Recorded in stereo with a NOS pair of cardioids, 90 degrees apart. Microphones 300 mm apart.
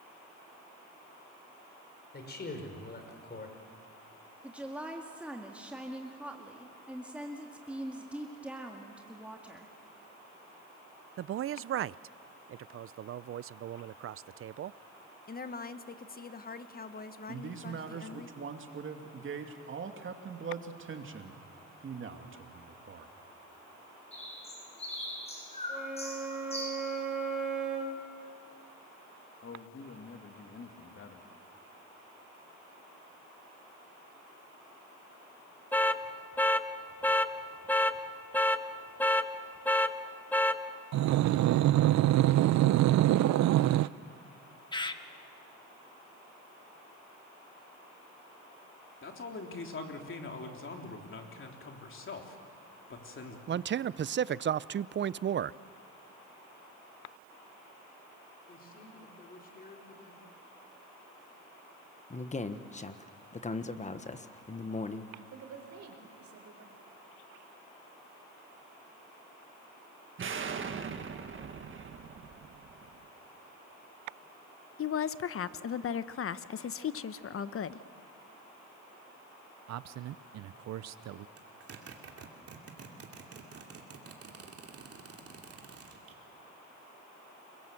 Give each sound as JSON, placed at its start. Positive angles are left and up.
{"t": 2.1, "sound": "a man speaking", "azimuth_deg": 35, "distance_m": 5.0}
{"t": 4.4, "sound": "a woman speaking", "azimuth_deg": -5, "distance_m": 2.0}
{"t": 11.2, "sound": "a man speaking", "azimuth_deg": -45, "distance_m": 0.5}
{"t": 15.3, "sound": "a woman speaking", "azimuth_deg": 30, "distance_m": 1.4}
{"t": 17.3, "sound": "a man speaking", "azimuth_deg": -40, "distance_m": 2.5}
{"t": 24.1, "sound": "a bird", "azimuth_deg": 20, "distance_m": 9.5}
{"t": 25.7, "sound": "a flute", "azimuth_deg": -5, "distance_m": 4.5}
{"t": 29.4, "sound": "a man speaking", "azimuth_deg": 45, "distance_m": 2.5}
{"t": 35.7, "sound": "an alarm", "azimuth_deg": 5, "distance_m": 1.0}
{"t": 40.9, "sound": "breathing", "azimuth_deg": -65, "distance_m": 0.6}
{"t": 44.7, "sound": "a bird", "azimuth_deg": 15, "distance_m": 1.2}
{"t": 49.0, "sound": "a man speaking", "azimuth_deg": 40, "distance_m": 3.5}
{"t": 53.5, "sound": "a man speaking", "azimuth_deg": -40, "distance_m": 0.6}
{"t": 58.5, "sound": "a man speaking", "azimuth_deg": 30, "distance_m": 4.0}
{"t": 62.1, "sound": "a man speaking", "azimuth_deg": 25, "distance_m": 1.4}
{"t": 65.2, "sound": "a woman speaking", "azimuth_deg": -65, "distance_m": 4.5}
{"t": 70.2, "sound": "an explosion", "azimuth_deg": -40, "distance_m": 1.8}
{"t": 74.8, "sound": "a woman speaking", "azimuth_deg": 50, "distance_m": 1.0}
{"t": 79.7, "sound": "a man speaking", "azimuth_deg": -65, "distance_m": 0.8}
{"t": 81.4, "sound": "a zipper", "azimuth_deg": -50, "distance_m": 3.0}